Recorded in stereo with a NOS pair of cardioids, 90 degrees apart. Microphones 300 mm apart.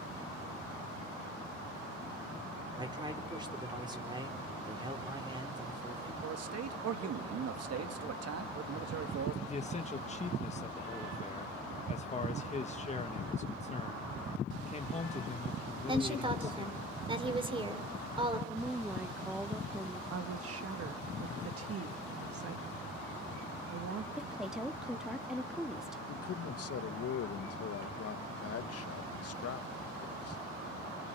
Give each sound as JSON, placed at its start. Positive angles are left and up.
{"t": 2.8, "sound": "a man speaking", "azimuth_deg": -15, "distance_m": 4.5}
{"t": 6.2, "sound": "a man speaking", "azimuth_deg": -60, "distance_m": 1.9}
{"t": 9.5, "sound": "a man speaking", "azimuth_deg": 25, "distance_m": 1.5}
{"t": 15.9, "sound": "a woman speaking", "azimuth_deg": -15, "distance_m": 4.0}
{"t": 18.5, "sound": "a woman speaking", "azimuth_deg": -5, "distance_m": 1.1}
{"t": 20.1, "sound": "a woman speaking", "azimuth_deg": -55, "distance_m": 1.7}
{"t": 24.2, "sound": "a woman speaking", "azimuth_deg": 0, "distance_m": 2.0}
{"t": 26.1, "sound": "a man speaking", "azimuth_deg": 55, "distance_m": 1.4}